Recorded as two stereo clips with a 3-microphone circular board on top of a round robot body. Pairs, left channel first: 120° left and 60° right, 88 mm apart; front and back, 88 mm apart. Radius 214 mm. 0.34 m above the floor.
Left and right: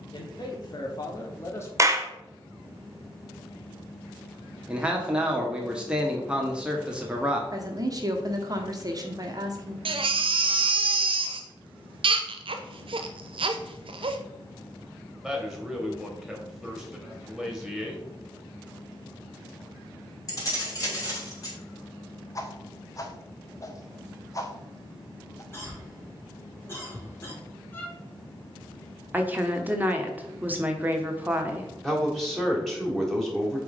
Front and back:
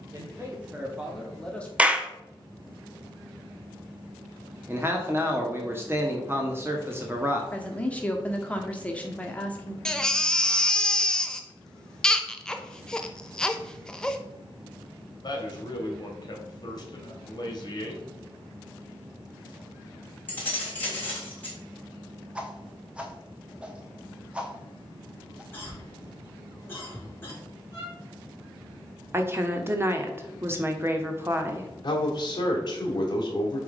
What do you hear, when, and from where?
0.1 s a man speaking: 130° left, 1.4 m; by 1.7 s 70° left, 1.3 m
1.8 s a clap: 105° right, 1.1 m
4.7 s a man speaking: 135° right, 1.5 m
7.5 s a woman speaking: 70° right, 1.7 m
9.8 s a baby crying: 85° right, 0.5 m
15.2 s a man speaking: 25° left, 2.5 m
20.3 s keys jangling: 70° left, 3 m
22.4 s a whoosh: 110° left, 1.4 m
25.5 s a cough: 60° left, 2.5 m
27.7 s a violin: 50° left, 2.5 m
29.1 s a woman speaking: 125° right, 1.4 m
31.8 s a man speaking: 30° left, 2 m